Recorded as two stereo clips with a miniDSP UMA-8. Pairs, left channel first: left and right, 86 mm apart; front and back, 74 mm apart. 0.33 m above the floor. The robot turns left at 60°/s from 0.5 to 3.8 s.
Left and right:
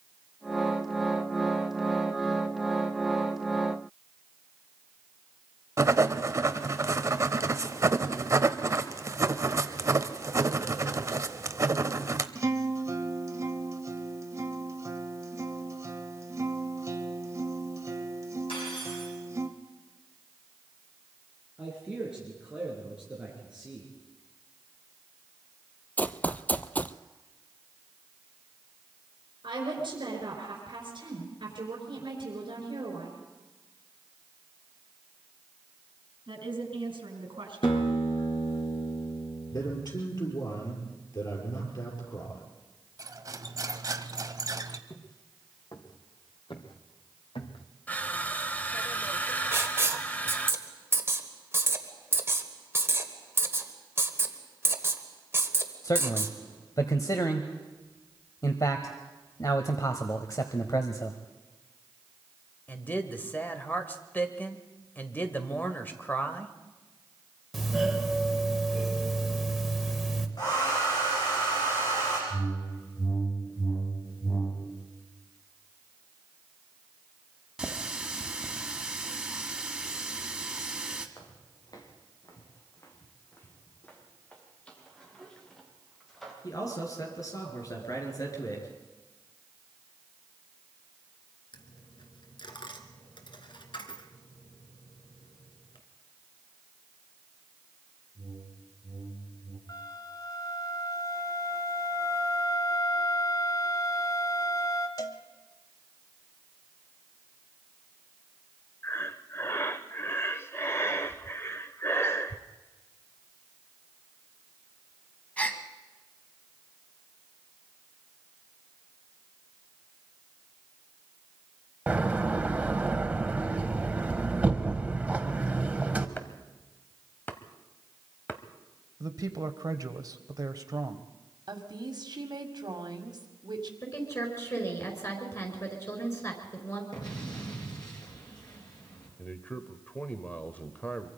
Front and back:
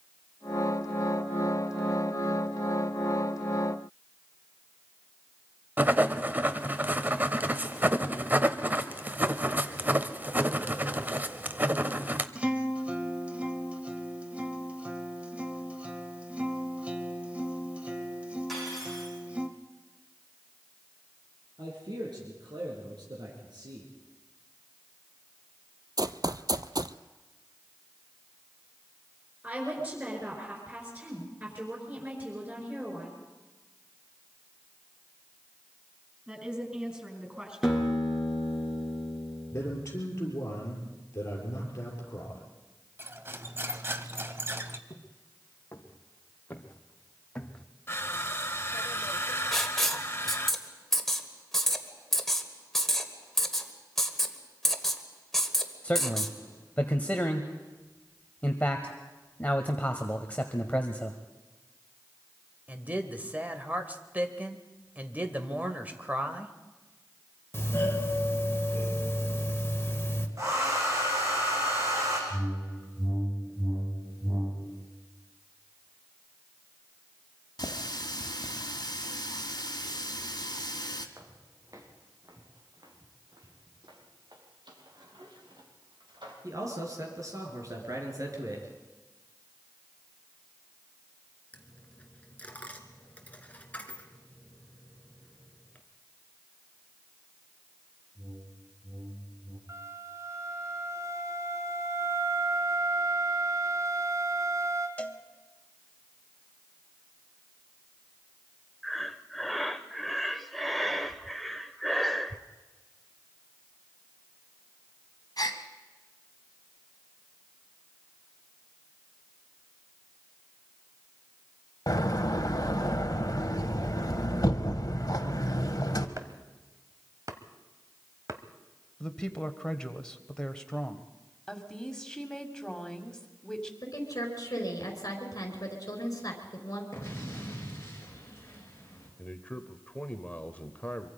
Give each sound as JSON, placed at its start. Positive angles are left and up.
{"t": 5.8, "sound": "writing", "azimuth_deg": -125, "distance_m": 0.9}
{"t": 12.3, "sound": "a guitar", "azimuth_deg": -120, "distance_m": 1.3}
{"t": 18.5, "sound": "cutlery clinking", "azimuth_deg": 90, "distance_m": 9.0}
{"t": 21.6, "sound": "a man speaking", "azimuth_deg": -170, "distance_m": 4.5}
{"t": 26.0, "sound": "running footsteps", "azimuth_deg": 160, "distance_m": 0.6}
{"t": 29.4, "sound": "a woman speaking", "azimuth_deg": -115, "distance_m": 5.0}
{"t": 36.3, "sound": "a woman speaking", "azimuth_deg": -105, "distance_m": 4.5}
{"t": 37.6, "sound": "a guitar", "azimuth_deg": 90, "distance_m": 5.5}
{"t": 39.5, "sound": "a man speaking", "azimuth_deg": 50, "distance_m": 7.0}
{"t": 43.0, "sound": "cutlery clinking", "azimuth_deg": -130, "distance_m": 1.1}
{"t": 44.9, "sound": "footsteps", "azimuth_deg": 50, "distance_m": 3.5}
{"t": 47.9, "sound": "crushing", "azimuth_deg": 30, "distance_m": 1.0}
{"t": 49.5, "sound": "writing", "azimuth_deg": -85, "distance_m": 1.5}
{"t": 55.8, "sound": "a man speaking", "azimuth_deg": 65, "distance_m": 1.2}
{"t": 62.7, "sound": "a man speaking", "azimuth_deg": 135, "distance_m": 1.7}
{"t": 67.5, "sound": "a doorbell", "azimuth_deg": -5, "distance_m": 1.7}
{"t": 70.4, "sound": "a hair dryer", "azimuth_deg": 130, "distance_m": 6.0}
{"t": 72.3, "sound": "a whoosh", "azimuth_deg": 150, "distance_m": 2.5}
{"t": 77.6, "sound": "a running tap", "azimuth_deg": -10, "distance_m": 1.6}
{"t": 81.2, "sound": "footsteps", "azimuth_deg": 125, "distance_m": 4.5}
{"t": 86.4, "sound": "a man speaking", "azimuth_deg": 140, "distance_m": 5.0}
{"t": 91.5, "sound": "a dropped coin", "azimuth_deg": 70, "distance_m": 1.9}
{"t": 98.2, "sound": "a whoosh", "azimuth_deg": -135, "distance_m": 6.5}
{"t": 99.7, "sound": "a flute", "azimuth_deg": 135, "distance_m": 2.0}
{"t": 105.0, "sound": "a cowbell", "azimuth_deg": 65, "distance_m": 1.2}
{"t": 108.8, "sound": "breathing", "azimuth_deg": 90, "distance_m": 0.8}
{"t": 115.4, "sound": "a gasp", "azimuth_deg": 20, "distance_m": 1.7}
{"t": 121.9, "sound": "a door slam", "azimuth_deg": -20, "distance_m": 1.1}
{"t": 126.2, "sound": "chopping", "azimuth_deg": 155, "distance_m": 1.2}
{"t": 129.0, "sound": "a man speaking", "azimuth_deg": -80, "distance_m": 1.2}
{"t": 131.5, "sound": "a woman speaking", "azimuth_deg": -80, "distance_m": 2.5}
{"t": 133.8, "sound": "a woman speaking", "azimuth_deg": 40, "distance_m": 5.0}
{"t": 136.9, "sound": "an explosion", "azimuth_deg": 55, "distance_m": 5.0}
{"t": 139.2, "sound": "a man speaking", "azimuth_deg": 40, "distance_m": 1.1}